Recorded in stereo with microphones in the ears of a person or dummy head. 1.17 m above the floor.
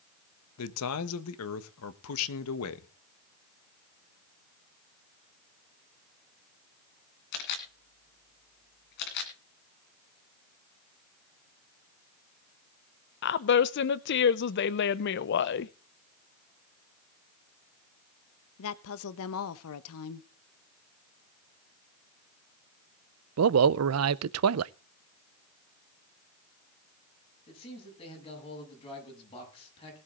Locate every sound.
0.6 s a man speaking: 80° left, 1.2 m
7.3 s a camera shutter: 50° left (ahead or behind), 1.9 m
13.2 s a woman speaking: 55° left (ahead or behind), 0.7 m
18.6 s a woman speaking: 80° left, 0.8 m
23.4 s a man speaking: 75° right (ahead or behind), 0.6 m
27.5 s a man speaking: 30° left (ahead or behind), 8 m